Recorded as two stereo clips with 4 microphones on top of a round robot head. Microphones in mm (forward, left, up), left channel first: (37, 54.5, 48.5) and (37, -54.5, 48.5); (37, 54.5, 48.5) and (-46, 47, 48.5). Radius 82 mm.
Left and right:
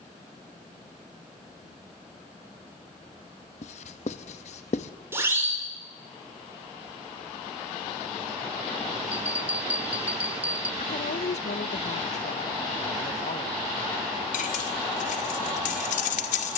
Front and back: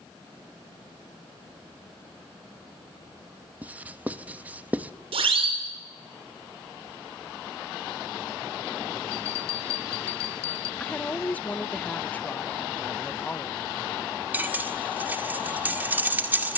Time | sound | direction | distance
3.6 | writing | 120° left | 0.8 m
5.1 | a siren | 160° right | 7.5 m
9.1 | a bell | 15° right | 1.2 m
10.8 | a woman speaking | 80° left | 1.0 m
14.3 | cutlery clinking | 115° left | 2.0 m